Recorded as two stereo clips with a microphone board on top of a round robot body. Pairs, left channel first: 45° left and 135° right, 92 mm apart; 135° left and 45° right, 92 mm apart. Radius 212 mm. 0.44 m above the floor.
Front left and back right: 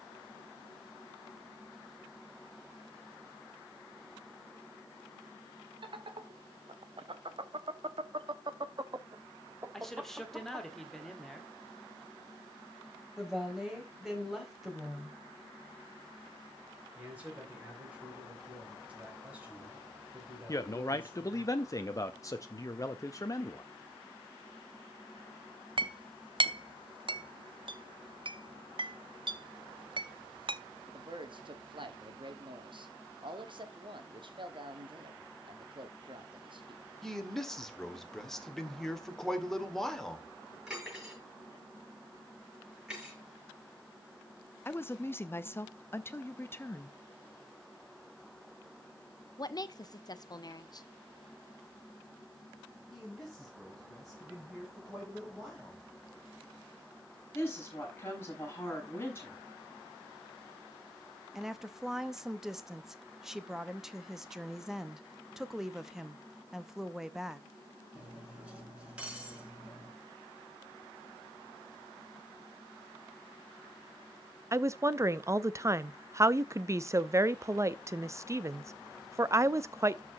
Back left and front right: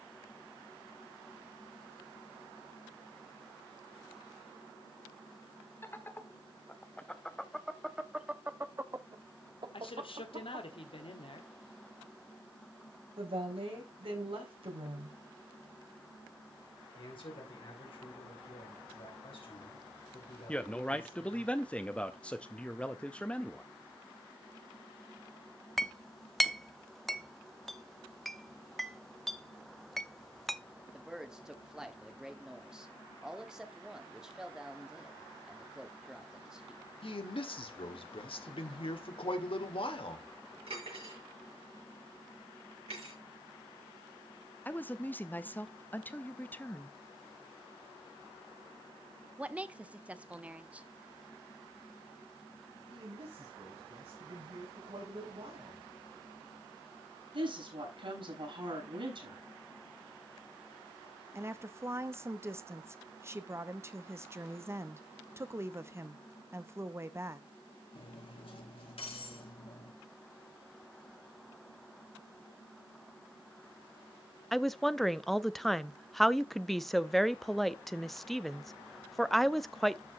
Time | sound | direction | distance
5.8 | laughter | 160° right | 2 m
9.7 | a man speaking | 130° left | 1.6 m
13.2 | a woman speaking | 50° right | 4 m
16.9 | a man speaking | 150° left | 4 m
20.5 | a man speaking | 65° left | 0.9 m
25.8 | a clink | 140° right | 0.9 m
30.9 | a man speaking | 125° right | 1.8 m
37.0 | a man speaking | 130° left | 1.8 m
40.7 | cutlery clinking | 50° right | 6 m
44.6 | a woman speaking | 85° left | 0.8 m
49.4 | a woman speaking | 25° left | 1.1 m
52.9 | a man speaking | 45° right | 4.5 m
57.3 | a woman speaking | 20° right | 6.5 m
61.3 | a woman speaking | 55° right | 1.2 m
67.9 | cutlery clinking | 150° left | 4.5 m
74.5 | a woman speaking | 140° right | 0.8 m